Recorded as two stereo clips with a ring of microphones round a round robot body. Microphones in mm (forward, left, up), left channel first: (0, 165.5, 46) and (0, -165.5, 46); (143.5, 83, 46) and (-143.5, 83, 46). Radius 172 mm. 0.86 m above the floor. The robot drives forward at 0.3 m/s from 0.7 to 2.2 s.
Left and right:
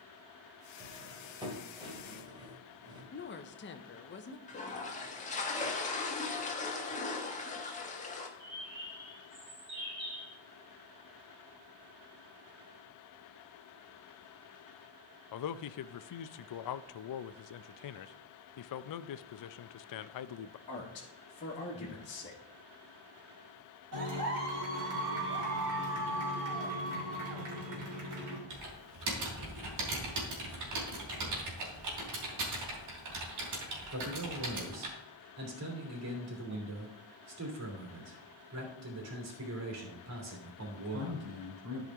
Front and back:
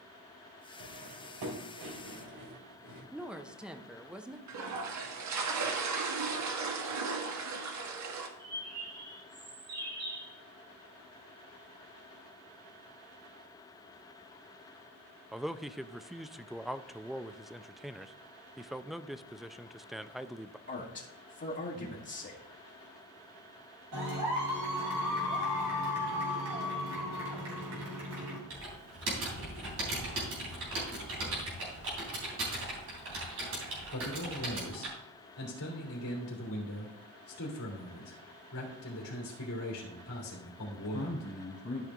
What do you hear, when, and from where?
0.8 s cutlery clinking: 165° right, 2 m
3.1 s a woman speaking: 95° left, 0.9 m
4.5 s a toilet flushing: 160° left, 1.4 m
8.4 s a bird: 150° right, 4 m
15.3 s a man speaking: 90° left, 0.5 m
20.7 s a man speaking: 40° left, 1.5 m
23.9 s a clap: 140° right, 3 m
28.5 s typing on a keyboard: 130° right, 3 m
33.9 s a man speaking: 45° right, 3 m
40.8 s a man speaking: 50° right, 3 m